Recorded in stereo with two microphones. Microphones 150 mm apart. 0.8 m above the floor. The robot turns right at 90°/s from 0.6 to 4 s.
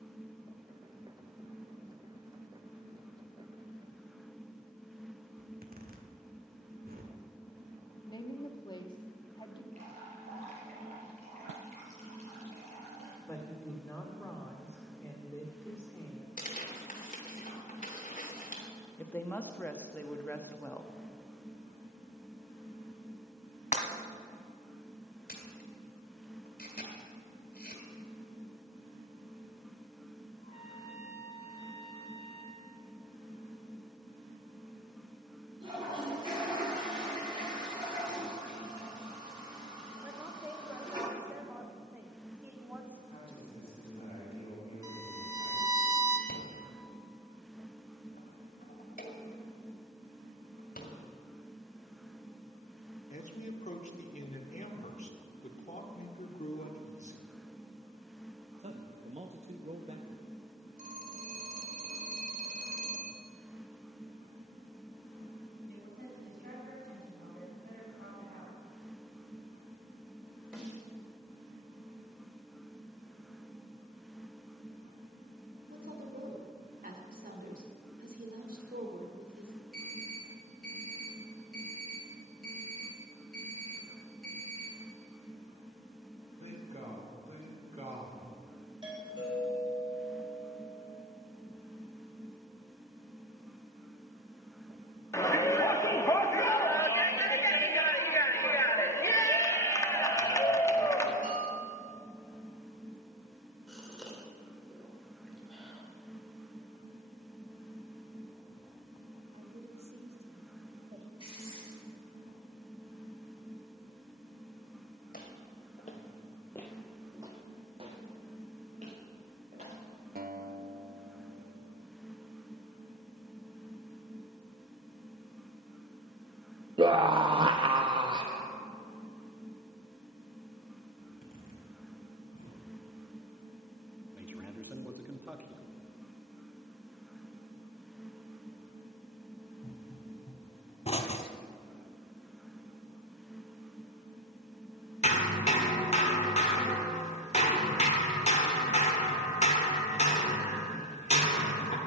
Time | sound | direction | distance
5.4 | a zipper | 80° right | 1.8 m
8.1 | a woman speaking | 30° left (ahead or behind) | 1.1 m
9.7 | dripping | 50° right (ahead or behind) | 5.5 m
13.2 | a woman speaking | 10° left (ahead or behind) | 2 m
16.4 | tearing paper | 60° left (ahead or behind) | 2.5 m
19.0 | a woman speaking | 10° left (ahead or behind) | 1.2 m
23.7 | breaking glass | 50° left (ahead or behind) | 1.4 m
25.3 | a camera shutter | 85° left | 2.5 m
30.4 | a trumpet | 45° left (ahead or behind) | 3 m
35.6 | a toilet flushing | 30° right (ahead or behind) | 6.5 m
40.0 | a woman speaking | 10° right (ahead or behind) | 1.8 m
43.1 | a man speaking | 40° left (ahead or behind) | 5 m
44.8 | a violin | 20° right (ahead or behind) | 1.3 m
46.3 | a rattle | 80° left | 2 m
53.1 | a man speaking | 55° left (ahead or behind) | 1.7 m
58.6 | a man speaking | 45° right (ahead or behind) | 0.8 m
60.8 | a phone ringing | 70° right (ahead or behind) | 1.2 m
65.7 | a woman speaking | 85° right | 6 m
70.5 | a snare drum | 5° right (ahead or behind) | 2 m
75.7 | a woman speaking | 75° right (ahead or behind) | 2.5 m
79.7 | an alarm | 75° right (ahead or behind) | 6.5 m
86.4 | a man speaking | 50° right (ahead or behind) | 3 m
88.8 | a doorbell | 30° right (ahead or behind) | 4.5 m
95.1 | a shout | 20° left (ahead or behind) | 1.6 m
101.2 | a bell | 65° right (ahead or behind) | 4.5 m
103.7 | a gasp | centre (ahead or behind) | 3 m
109.3 | a woman speaking | 40° right (ahead or behind) | 1.4 m
111.2 | writing | 40° left (ahead or behind) | 5 m
115.1 | footsteps | 75° left (ahead or behind) | 2.5 m
120.2 | a guitar | 85° right | 0.7 m
126.8 | a scream | 30° right (ahead or behind) | 0.6 m
131.0 | a zipper | 60° left (ahead or behind) | 4.5 m
134.1 | a man speaking | 10° right (ahead or behind) | 1.3 m
139.6 | a pop | 40° left (ahead or behind) | 0.8 m
145.0 | hammering | 50° left (ahead or behind) | 2.0 m